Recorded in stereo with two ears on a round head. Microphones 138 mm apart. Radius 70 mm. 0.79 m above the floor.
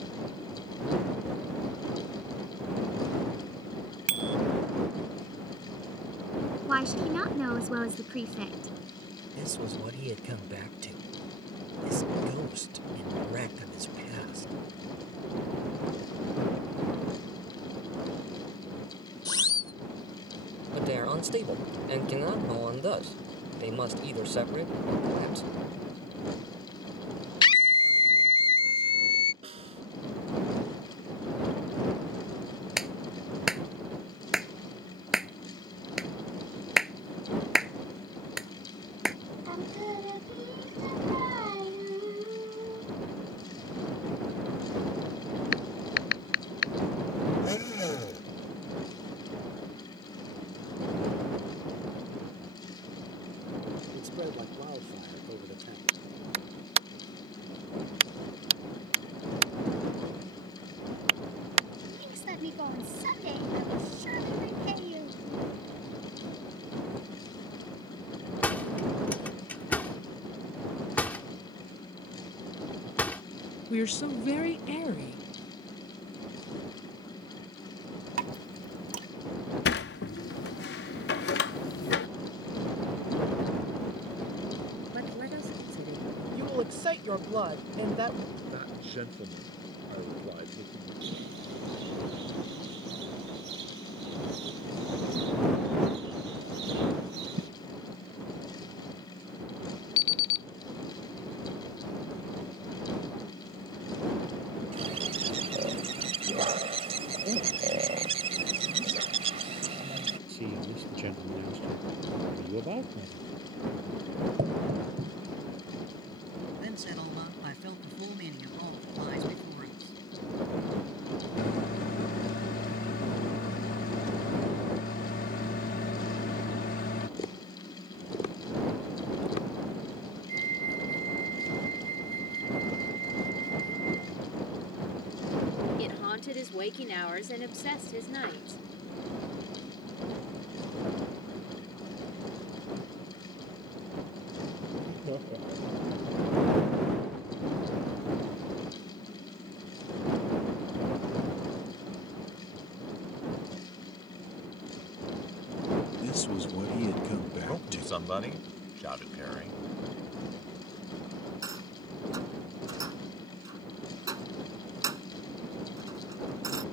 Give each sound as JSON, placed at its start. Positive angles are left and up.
{"t": 4.1, "sound": "a bicycle bell", "side_deg": -55}
{"t": 6.7, "sound": "a woman speaking", "side_deg": -5}
{"t": 9.4, "sound": "a man speaking", "side_deg": -60}
{"t": 19.2, "sound": "a siren", "side_deg": 25}
{"t": 20.7, "sound": "a man speaking", "side_deg": -45}
{"t": 27.4, "sound": "a scream", "side_deg": 30}
{"t": 29.4, "sound": "a snare drum", "side_deg": -40}
{"t": 32.8, "sound": "a clap", "side_deg": 0}
{"t": 39.5, "sound": "singing", "side_deg": -25}
{"t": 45.5, "sound": "typing on a keyboard", "side_deg": 70}
{"t": 47.4, "sound": "a blender", "side_deg": 20}
{"t": 53.9, "sound": "a man speaking", "side_deg": -55}
{"t": 55.9, "sound": "a clap", "side_deg": -40}
{"t": 61.9, "sound": "a woman speaking", "side_deg": -50}
{"t": 68.4, "sound": "a door slam", "side_deg": 10}
{"t": 73.7, "sound": "a woman speaking", "side_deg": 40}
{"t": 78.2, "sound": "dripping", "side_deg": -55}
{"t": 79.7, "sound": "a sliding door", "side_deg": 80}
{"t": 84.9, "sound": "a woman speaking", "side_deg": -75}
{"t": 86.3, "sound": "a woman speaking", "side_deg": -30}
{"t": 88.5, "sound": "a man speaking", "side_deg": -40}
{"t": 91.0, "sound": "a bird", "side_deg": -85}
{"t": 100.0, "sound": "an alarm clock", "side_deg": 80}
{"t": 104.7, "sound": "a bird", "side_deg": -35}
{"t": 110.3, "sound": "a man speaking", "side_deg": -40}
{"t": 114.4, "sound": "knocking", "side_deg": -50}
{"t": 116.6, "sound": "a man speaking", "side_deg": -80}
{"t": 121.4, "sound": "a microwave", "side_deg": 60}
{"t": 127.2, "sound": "tapping", "side_deg": 40}
{"t": 130.3, "sound": "a flute", "side_deg": -40}
{"t": 135.8, "sound": "a woman speaking", "side_deg": 60}
{"t": 138.2, "sound": "a piano", "side_deg": -65}
{"t": 144.8, "sound": "laughter", "side_deg": -30}
{"t": 156.0, "sound": "a man speaking", "side_deg": 40}
{"t": 157.5, "sound": "a man speaking", "side_deg": 0}
{"t": 161.4, "sound": "a rattle", "side_deg": -20}